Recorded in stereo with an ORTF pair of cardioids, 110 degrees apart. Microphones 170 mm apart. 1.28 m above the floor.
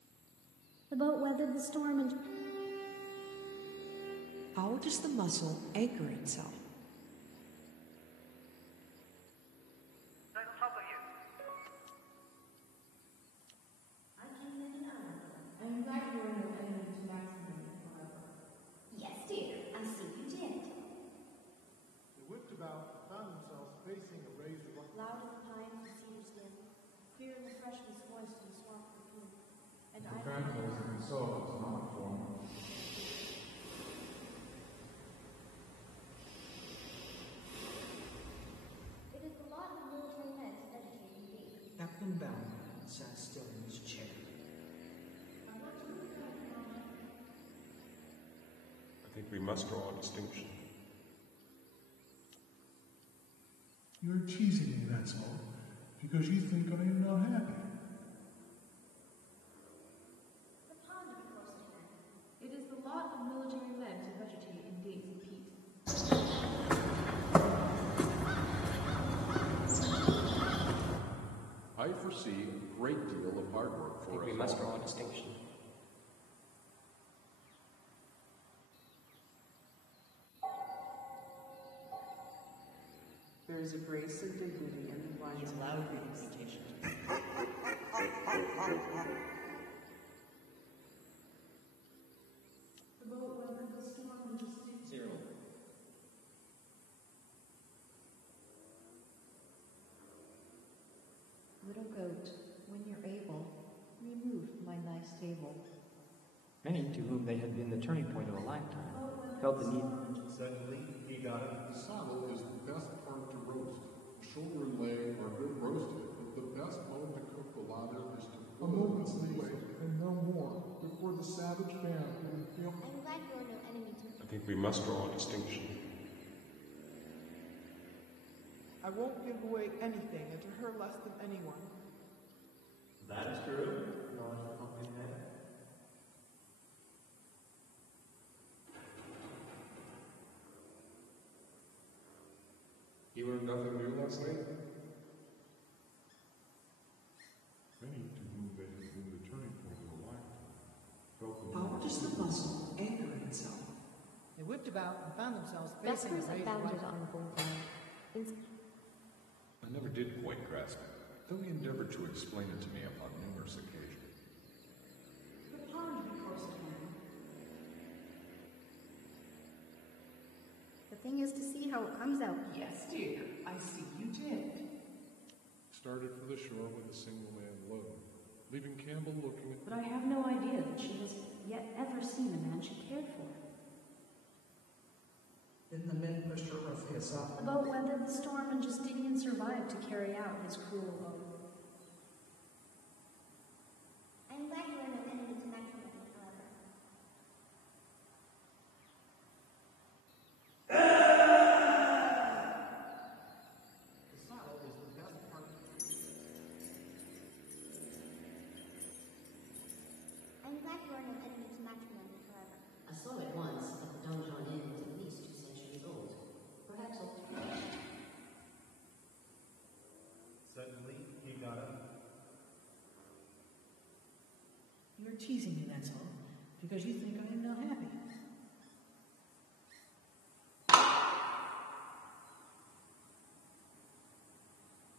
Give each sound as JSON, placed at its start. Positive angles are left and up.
{"t": 0.9, "sound": "a woman speaking", "azimuth_deg": -25, "distance_m": 0.5}
{"t": 2.2, "sound": "a violin", "azimuth_deg": -45, "distance_m": 1.4}
{"t": 4.5, "sound": "a woman speaking", "azimuth_deg": -50, "distance_m": 0.5}
{"t": 10.3, "sound": "a man speaking", "azimuth_deg": -60, "distance_m": 0.6}
{"t": 14.2, "sound": "a woman speaking", "azimuth_deg": -65, "distance_m": 2.5}
{"t": 15.6, "sound": "a woman speaking", "azimuth_deg": -60, "distance_m": 1.6}
{"t": 18.9, "sound": "a woman speaking", "azimuth_deg": -40, "distance_m": 2.5}
{"t": 22.2, "sound": "a man speaking", "azimuth_deg": -15, "distance_m": 1.0}
{"t": 24.9, "sound": "a woman speaking", "azimuth_deg": -65, "distance_m": 1.3}
{"t": 30.0, "sound": "a man speaking", "azimuth_deg": -30, "distance_m": 1.8}
{"t": 32.4, "sound": "breathing", "azimuth_deg": -35, "distance_m": 3.0}
{"t": 39.1, "sound": "a woman speaking", "azimuth_deg": 10, "distance_m": 0.9}
{"t": 41.8, "sound": "a man speaking", "azimuth_deg": 0, "distance_m": 0.9}
{"t": 45.5, "sound": "a woman speaking", "azimuth_deg": -40, "distance_m": 2.0}
{"t": 49.0, "sound": "a man speaking", "azimuth_deg": 15, "distance_m": 0.7}
{"t": 54.0, "sound": "a man speaking", "azimuth_deg": 55, "distance_m": 0.7}
{"t": 60.7, "sound": "a woman speaking", "azimuth_deg": -45, "distance_m": 2.0}
{"t": 62.4, "sound": "a woman speaking", "azimuth_deg": -10, "distance_m": 2.0}
{"t": 65.9, "sound": "a bird", "azimuth_deg": -5, "distance_m": 0.6}
{"t": 71.8, "sound": "a man speaking", "azimuth_deg": -60, "distance_m": 0.7}
{"t": 74.0, "sound": "a man speaking", "azimuth_deg": 10, "distance_m": 0.8}
{"t": 80.4, "sound": "a bell", "azimuth_deg": -40, "distance_m": 1.9}
{"t": 83.5, "sound": "a woman speaking", "azimuth_deg": -25, "distance_m": 0.9}
{"t": 85.3, "sound": "a man speaking", "azimuth_deg": -45, "distance_m": 0.8}
{"t": 86.8, "sound": "laughter", "azimuth_deg": -15, "distance_m": 0.6}
{"t": 93.0, "sound": "a woman speaking", "azimuth_deg": -25, "distance_m": 1.2}
{"t": 94.8, "sound": "a man speaking", "azimuth_deg": -65, "distance_m": 1.0}
{"t": 101.6, "sound": "a woman speaking", "azimuth_deg": -10, "distance_m": 0.6}
{"t": 106.6, "sound": "a man speaking", "azimuth_deg": 0, "distance_m": 0.8}
{"t": 108.8, "sound": "a woman speaking", "azimuth_deg": -25, "distance_m": 3.0}
{"t": 110.3, "sound": "a man speaking", "azimuth_deg": -20, "distance_m": 1.6}
{"t": 111.7, "sound": "a man speaking", "azimuth_deg": -70, "distance_m": 1.1}
{"t": 118.6, "sound": "a woman speaking", "azimuth_deg": -55, "distance_m": 0.6}
{"t": 122.8, "sound": "a woman speaking", "azimuth_deg": 25, "distance_m": 0.7}
{"t": 124.2, "sound": "a man speaking", "azimuth_deg": 5, "distance_m": 0.8}
{"t": 128.8, "sound": "a woman speaking", "azimuth_deg": -45, "distance_m": 0.6}
{"t": 133.0, "sound": "a man speaking", "azimuth_deg": -50, "distance_m": 2.5}
{"t": 138.7, "sound": "a rattle", "azimuth_deg": -70, "distance_m": 2.0}
{"t": 143.2, "sound": "a man speaking", "azimuth_deg": -70, "distance_m": 1.3}
{"t": 147.8, "sound": "a man speaking", "azimuth_deg": -5, "distance_m": 1.9}
{"t": 151.5, "sound": "a woman speaking", "azimuth_deg": -45, "distance_m": 1.9}
{"t": 154.4, "sound": "a man speaking", "azimuth_deg": -65, "distance_m": 0.5}
{"t": 155.8, "sound": "a woman speaking", "azimuth_deg": 30, "distance_m": 0.6}
{"t": 157.3, "sound": "dripping", "azimuth_deg": -20, "distance_m": 1.5}
{"t": 159.6, "sound": "a man speaking", "azimuth_deg": -65, "distance_m": 0.8}
{"t": 165.5, "sound": "a woman speaking", "azimuth_deg": -55, "distance_m": 1.3}
{"t": 170.9, "sound": "a woman speaking", "azimuth_deg": 15, "distance_m": 0.6}
{"t": 172.4, "sound": "a woman speaking", "azimuth_deg": -10, "distance_m": 1.6}
{"t": 175.7, "sound": "a man speaking", "azimuth_deg": -60, "distance_m": 0.6}
{"t": 179.7, "sound": "a woman speaking", "azimuth_deg": -10, "distance_m": 0.7}
{"t": 185.7, "sound": "a woman speaking", "azimuth_deg": -25, "distance_m": 1.9}
{"t": 187.4, "sound": "a woman speaking", "azimuth_deg": 0, "distance_m": 1.2}
{"t": 194.3, "sound": "a woman speaking", "azimuth_deg": -20, "distance_m": 2.0}
{"t": 200.7, "sound": "a shout", "azimuth_deg": -55, "distance_m": 1.3}
{"t": 204.1, "sound": "a man speaking", "azimuth_deg": -10, "distance_m": 1.7}
{"t": 205.7, "sound": "keys jangling", "azimuth_deg": 20, "distance_m": 0.8}
{"t": 210.4, "sound": "a woman speaking", "azimuth_deg": -15, "distance_m": 0.9}
{"t": 212.9, "sound": "a woman speaking", "azimuth_deg": -35, "distance_m": 2.5}
{"t": 217.2, "sound": "a drawer", "azimuth_deg": -25, "distance_m": 1.6}
{"t": 220.5, "sound": "a man speaking", "azimuth_deg": -15, "distance_m": 1.5}
{"t": 225.0, "sound": "a man speaking", "azimuth_deg": -40, "distance_m": 0.9}
{"t": 230.7, "sound": "a clap", "azimuth_deg": -25, "distance_m": 1.0}